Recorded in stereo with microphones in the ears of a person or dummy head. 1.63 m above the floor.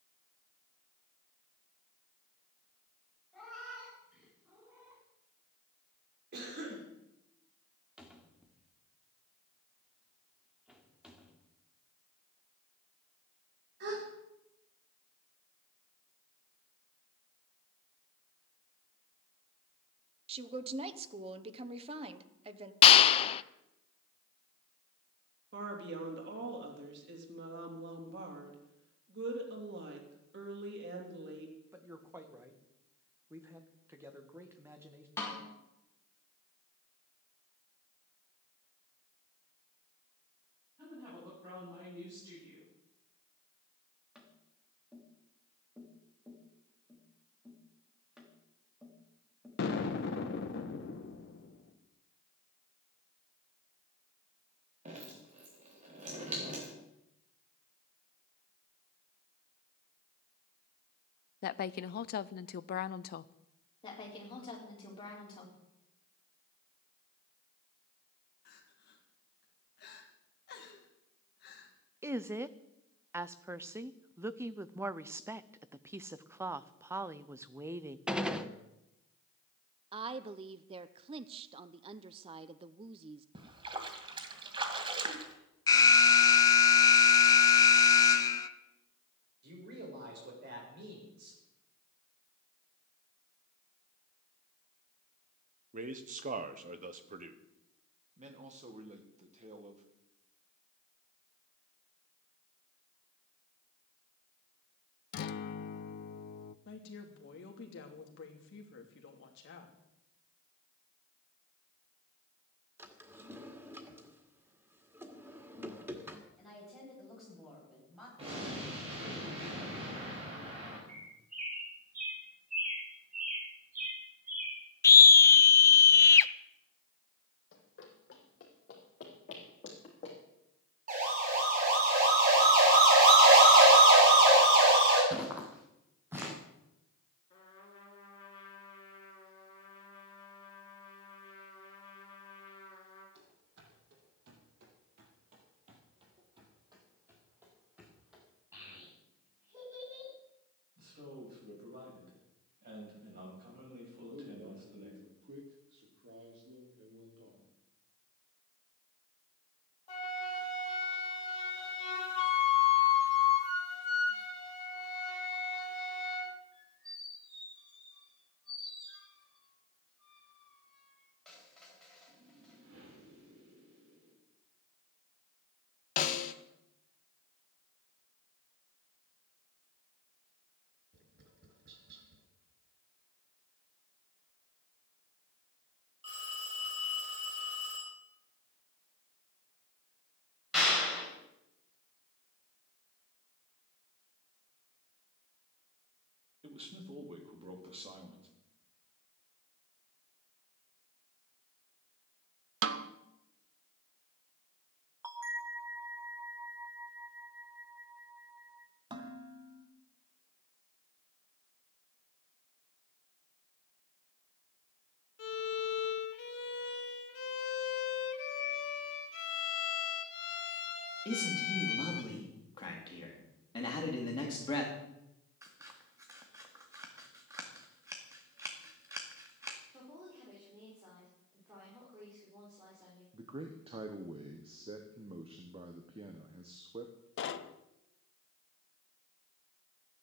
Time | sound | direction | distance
3.3 | a cat meowing | 5° right (ahead or behind) | 5 m
6.3 | a cough | 60° right (ahead or behind) | 5 m
8.0 | a cupboard door | 5° right (ahead or behind) | 2.5 m
13.8 | a gasp | 55° right (ahead or behind) | 4 m
20.3 | a woman speaking | 35° right (ahead or behind) | 1.0 m
22.8 | a clap | 35° left (ahead or behind) | 0.6 m
25.5 | a woman speaking | 65° right (ahead or behind) | 3 m
31.7 | a man speaking | 15° right (ahead or behind) | 1.8 m
35.2 | a snare drum | 10° left (ahead or behind) | 3.5 m
40.8 | a woman speaking | 20° right (ahead or behind) | 10 m
44.1 | tapping | 5° right (ahead or behind) | 3 m
49.6 | an explosion | 60° left (ahead or behind) | 1.6 m
54.9 | dripping | 40° right (ahead or behind) | 3.5 m
61.4 | a woman speaking | 50° left (ahead or behind) | 0.5 m
63.8 | a woman speaking | 25° left (ahead or behind) | 4.5 m
68.5 | crying | 55° left (ahead or behind) | 2 m
72.0 | a woman speaking | 15° right (ahead or behind) | 0.5 m
78.1 | a gunshot | 5° right (ahead or behind) | 1.2 m
79.9 | a woman speaking | 30° right (ahead or behind) | 0.6 m
83.3 | a splash | 30° right (ahead or behind) | 2.5 m
85.7 | an alarm | 15° left (ahead or behind) | 0.8 m
89.4 | a man speaking | 55° right (ahead or behind) | 6 m
95.7 | a man speaking | 40° right (ahead or behind) | 1.2 m
98.2 | a man speaking | 40° right (ahead or behind) | 1.7 m
105.1 | a guitar | 55° left (ahead or behind) | 0.7 m
106.7 | a woman speaking | 65° left (ahead or behind) | 2.5 m
112.8 | a drawer | 15° right (ahead or behind) | 1.9 m
116.4 | a woman speaking | 5° right (ahead or behind) | 9 m
118.2 | an explosion | 30° right (ahead or behind) | 5.5 m
120.9 | a bird | 45° right (ahead or behind) | 7 m
124.8 | a scream | 20° left (ahead or behind) | 0.5 m
127.5 | running footsteps | 60° left (ahead or behind) | 3.5 m
130.9 | a siren | 45° right (ahead or behind) | 4 m
135.1 | footsteps | 5° right (ahead or behind) | 4 m
137.3 | a trumpet | 25° left (ahead or behind) | 5 m
143.2 | running footsteps | 70° right (ahead or behind) | 4 m
148.5 | a child speaking | 15° right (ahead or behind) | 7 m
150.8 | a man speaking | 50° right (ahead or behind) | 8 m
154.0 | a man speaking | 85° right | 3.5 m
159.9 | a flute | 35° left (ahead or behind) | 3.5 m
166.5 | a squeak | centre (ahead or behind) | 5 m
172.1 | a whoosh | 85° right | 5 m
176.0 | a snare drum | 50° left (ahead or behind) | 1.5 m
180.9 | tapping | 60° right (ahead or behind) | 5 m
186.0 | a phone ringing | 30° right (ahead or behind) | 5.5 m
190.5 | a clap | 5° right (ahead or behind) | 8 m
196.4 | a man speaking | 30° right (ahead or behind) | 2.5 m
202.6 | a snare drum | 75° right (ahead or behind) | 0.9 m
205.0 | a bell | 15° right (ahead or behind) | 0.9 m
208.9 | dishes clattering | 30° right (ahead or behind) | 2.5 m
215.2 | a violin | 75° left (ahead or behind) | 2 m
221.1 | a man speaking | 20° left (ahead or behind) | 3.5 m
225.4 | scissors | 15° right (ahead or behind) | 2 m
229.7 | a woman speaking | 20° right (ahead or behind) | 5 m
233.1 | a man speaking | 30° right (ahead or behind) | 1.1 m
237.2 | knocking | 70° left (ahead or behind) | 1.0 m